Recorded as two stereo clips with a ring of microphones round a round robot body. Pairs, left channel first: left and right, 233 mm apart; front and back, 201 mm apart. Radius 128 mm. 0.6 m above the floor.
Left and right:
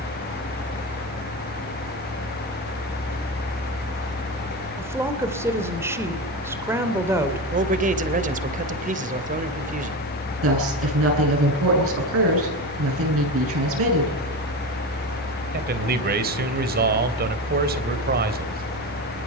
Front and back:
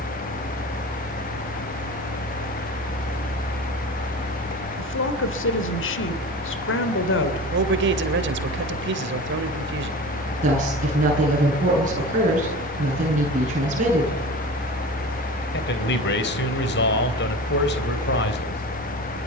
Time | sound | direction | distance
4.8 | a woman speaking | 10° right | 3 m
7.5 | a man speaking | 145° right | 2.5 m
10.4 | a woman speaking | 120° right | 9.5 m
15.5 | a man speaking | 40° right | 3 m